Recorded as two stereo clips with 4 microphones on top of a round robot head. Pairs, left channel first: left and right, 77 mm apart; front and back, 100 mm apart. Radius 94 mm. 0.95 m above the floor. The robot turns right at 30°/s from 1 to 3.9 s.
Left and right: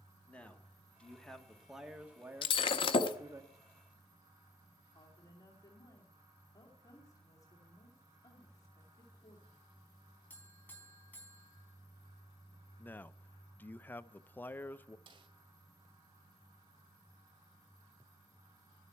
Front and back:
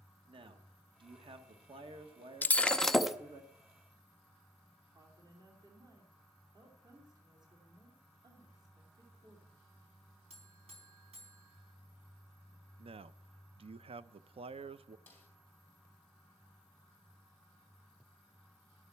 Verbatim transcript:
Now, you have the pliers, wires, hold it. Positive enough in line. Oh, comes to us with a most unexpected order. Now, do you have the pliers?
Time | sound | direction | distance
0.3 | a man speaking | 165° left | 1.6 m
2.4 | breaking glass | 70° left | 0.6 m
5.0 | a woman speaking | 130° left | 2.5 m
10.3 | a buzzer | 155° left | 4 m
12.8 | a man speaking | 155° left | 0.5 m
15.1 | a snare drum | 75° right | 2.5 m